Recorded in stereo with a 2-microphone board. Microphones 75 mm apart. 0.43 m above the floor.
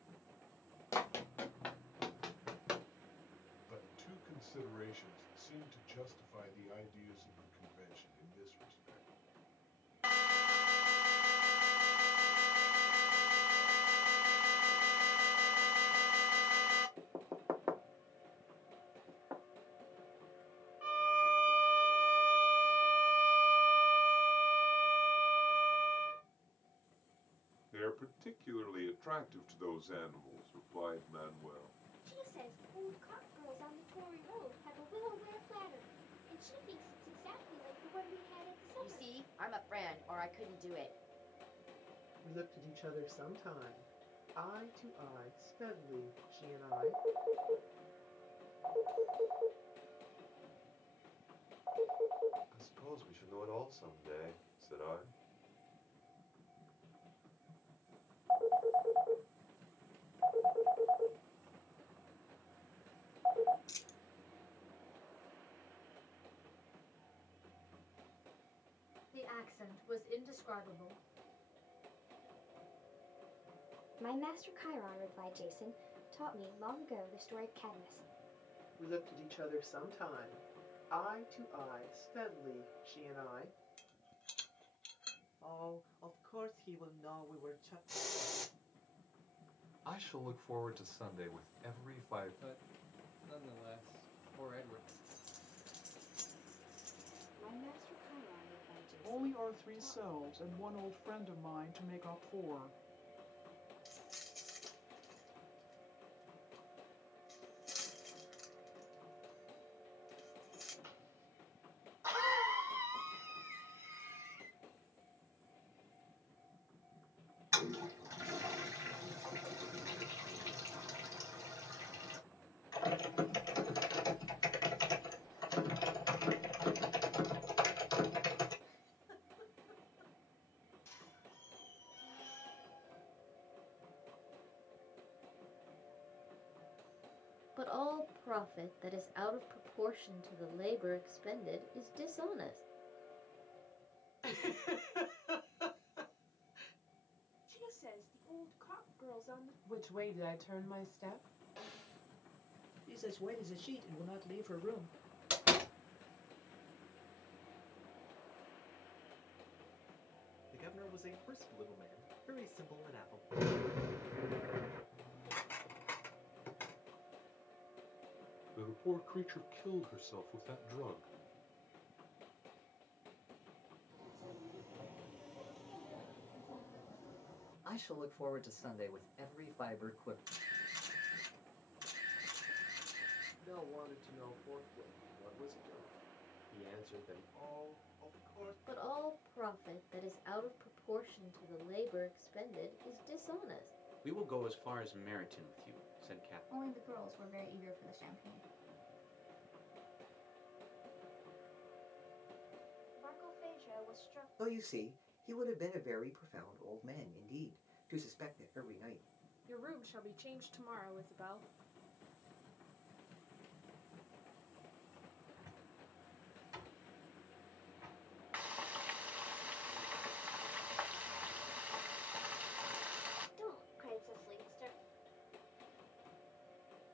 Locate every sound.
0.9 s running footsteps: 45° left (ahead or behind), 0.9 m; by 2.9 s 15° right (ahead or behind), 1.2 m
3.7 s a man speaking: 5° left (ahead or behind), 1.8 m
10.0 s an alarm: 30° right (ahead or behind), 1.0 m
17.0 s knocking: 40° right (ahead or behind), 0.6 m
20.8 s a violin: 20° right (ahead or behind), 1.1 m
27.7 s a man speaking: 5° left (ahead or behind), 1.0 m
32.0 s a woman speaking: 25° right (ahead or behind), 1.6 m
38.8 s a woman speaking: 15° right (ahead or behind), 0.9 m
42.2 s a woman speaking: 40° right (ahead or behind), 1.1 m
46.7 s a phone ringing: 55° right (ahead or behind), 1.5 m
52.5 s a man speaking: 10° left (ahead or behind), 1.6 m
58.3 s a phone ringing: 50° right (ahead or behind), 1.5 m
63.7 s a dropped coin: 55° left (ahead or behind), 0.6 m
69.1 s a woman speaking: 25° left (ahead or behind), 2 m
74.0 s a woman speaking: 20° right (ahead or behind), 1.3 m
78.8 s a woman speaking: 20° left (ahead or behind), 1.5 m
83.8 s a rattle: 15° left (ahead or behind), 0.7 m
85.4 s a man speaking: 25° left (ahead or behind), 1.1 m
87.9 s a hiss: centre (ahead or behind), 1.4 m
89.8 s a man speaking: 15° right (ahead or behind), 1.4 m
92.4 s a man speaking: 20° left (ahead or behind), 1.1 m
94.9 s keys jangling: 15° right (ahead or behind), 1.0 m
97.4 s a woman speaking: 15° right (ahead or behind), 1.2 m
99.0 s a woman speaking: 15° right (ahead or behind), 0.8 m
103.8 s keys jangling: centre (ahead or behind), 1.4 m
110.8 s a cough: 40° right (ahead or behind), 0.9 m
117.5 s a toilet flushing: 45° right (ahead or behind), 1.8 m
122.7 s typing on a keyboard: 70° left (ahead or behind), 1.1 m
128.6 s a giggle: 50° left (ahead or behind), 1.7 m
130.8 s a squeak: 35° left (ahead or behind), 0.8 m
137.6 s a woman speaking: 20° right (ahead or behind), 0.8 m
144.2 s a giggle: 55° left (ahead or behind), 1.6 m
147.5 s a woman speaking: 40° left (ahead or behind), 1.4 m
149.7 s a woman speaking: 50° left (ahead or behind), 1.4 m
151.6 s a snare drum: centre (ahead or behind), 1.5 m
152.9 s a man speaking: 5° left (ahead or behind), 0.8 m
155.3 s a door slam: 25° right (ahead or behind), 1.3 m
160.5 s a man speaking: 25° left (ahead or behind), 1.1 m
163.3 s a crack: 40° right (ahead or behind), 1.1 m
164.9 s dishes clattering: 30° left (ahead or behind), 0.5 m
168.6 s a man speaking: 25° left (ahead or behind), 0.8 m
173.9 s footsteps: 65° right (ahead or behind), 0.9 m; by 177.6 s 45° left (ahead or behind), 1.5 m
177.7 s a man speaking: 35° left (ahead or behind), 1.1 m
180.3 s a camera shutter: 70° right (ahead or behind), 1.4 m
183.4 s a man speaking: 15° right (ahead or behind), 0.9 m
187.3 s a man speaking: 45° left (ahead or behind), 1.9 m
188.7 s a woman speaking: 30° left (ahead or behind), 0.9 m
194.0 s a man speaking: 15° right (ahead or behind), 1.2 m
196.5 s a woman speaking: 45° right (ahead or behind), 2 m
203.0 s a woman speaking: 15° left (ahead or behind), 1.6 m
204.4 s a man speaking: 50° right (ahead or behind), 1.3 m
209.5 s a woman speaking: 40° right (ahead or behind), 0.9 m
215.3 s a cupboard door: 55° right (ahead or behind), 1.7 m
218.3 s frying: 20° right (ahead or behind), 0.6 m
223.4 s a woman speaking: 15° left (ahead or behind), 1.3 m